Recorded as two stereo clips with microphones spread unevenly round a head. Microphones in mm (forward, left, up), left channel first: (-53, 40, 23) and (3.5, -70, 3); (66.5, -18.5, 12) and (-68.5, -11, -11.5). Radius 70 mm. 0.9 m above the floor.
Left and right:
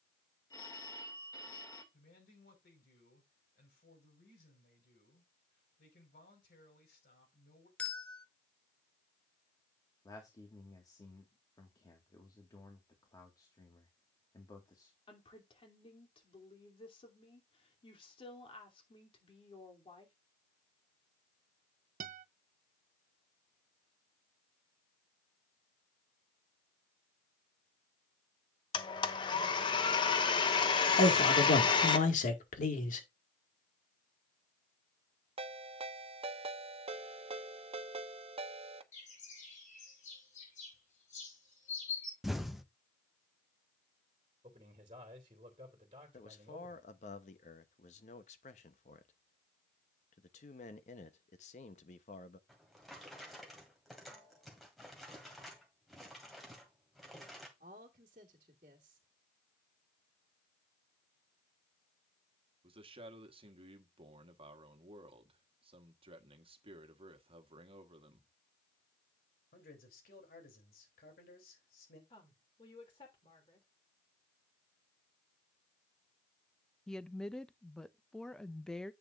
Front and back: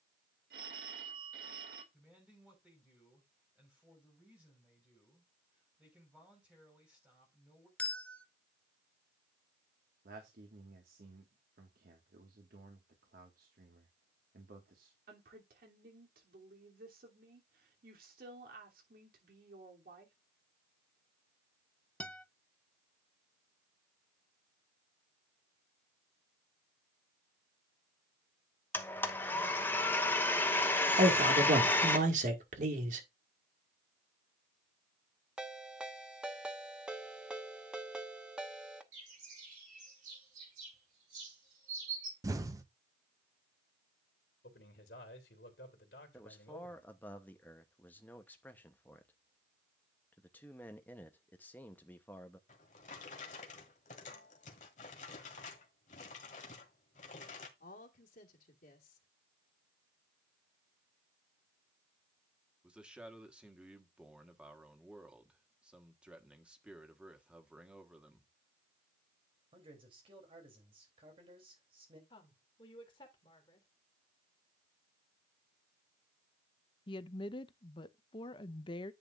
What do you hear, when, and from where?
0.5 s a phone ringing: straight behind, 2.5 m
1.9 s a man speaking: 95° left, 5 m
7.8 s a bell: 55° left, 0.6 m
10.1 s a man speaking: straight behind, 1.8 m
15.1 s a woman speaking: 165° left, 3 m
22.0 s a guitar: 75° right, 0.6 m
28.7 s a blender: 75° left, 0.9 m
31.0 s a man speaking: 140° left, 2 m
35.4 s a ringtone: 100° right, 1.0 m
38.9 s a bird: 140° left, 7 m
42.2 s an explosion: 140° right, 0.9 m
44.4 s a man speaking: 10° right, 2.5 m
46.1 s a man speaking: 80° left, 0.9 m
52.5 s a drawer: 30° left, 1.6 m
57.6 s a woman speaking: 20° right, 1.8 m
62.6 s a man speaking: 105° right, 1.4 m
69.5 s a man speaking: 120° left, 3.5 m
72.1 s a woman speaking: 55° left, 3 m
76.9 s a woman speaking: 15° left, 0.5 m